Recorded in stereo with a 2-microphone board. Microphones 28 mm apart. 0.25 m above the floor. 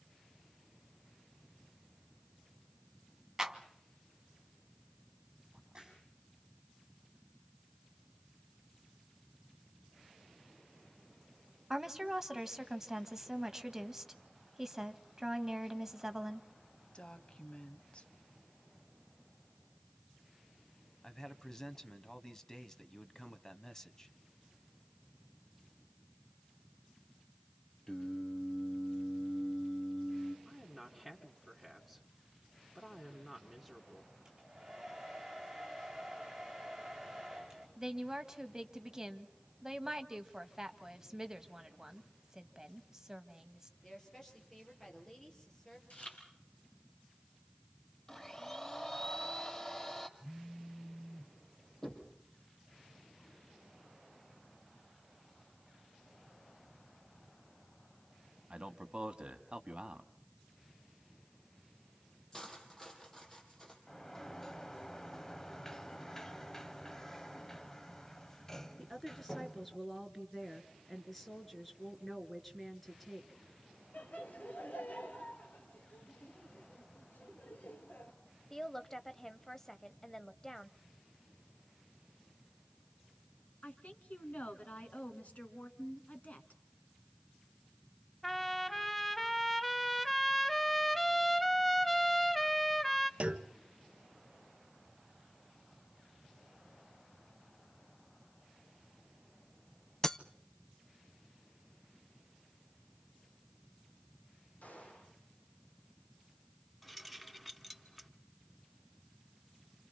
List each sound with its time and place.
3.4 s a clap: 15° right (ahead or behind), 1.5 m
5.5 s a crack: 25° right (ahead or behind), 7 m
11.7 s a woman speaking: 15° right (ahead or behind), 1.6 m
16.9 s a woman speaking: 40° left (ahead or behind), 1.3 m
21.0 s a man speaking: 20° left (ahead or behind), 1.3 m
27.9 s singing: 30° left (ahead or behind), 4 m
30.4 s a woman speaking: 5° left (ahead or behind), 2.5 m
34.2 s a hair dryer: 15° right (ahead or behind), 5 m
37.8 s a woman speaking: 20° right (ahead or behind), 1.4 m
43.8 s a woman speaking: 20° left (ahead or behind), 5.5 m
45.9 s chewing: 60° left (ahead or behind), 6.5 m
48.1 s a blender: 20° left (ahead or behind), 2.5 m
50.2 s a phone buzzing: 15° left (ahead or behind), 5.5 m
51.8 s knocking: 20° left (ahead or behind), 5.5 m
58.5 s a man speaking: 35° right (ahead or behind), 1.5 m
62.3 s cutlery clinking: 20° left (ahead or behind), 5 m
63.9 s a sliding door: 15° left (ahead or behind), 0.9 m
68.8 s a woman speaking: 10° left (ahead or behind), 3 m
73.9 s laughter: 75° left (ahead or behind), 4 m
78.5 s a woman speaking: 15° left (ahead or behind), 0.9 m
83.6 s a woman speaking: 65° left (ahead or behind), 3 m
88.2 s a trumpet: 5° left (ahead or behind), 0.6 m
93.2 s a clunk: 40° right (ahead or behind), 0.9 m
100.0 s breaking glass: 15° left (ahead or behind), 0.6 m
104.6 s a gunshot: 70° left (ahead or behind), 6.5 m
106.8 s keys jangling: centre (ahead or behind), 1.9 m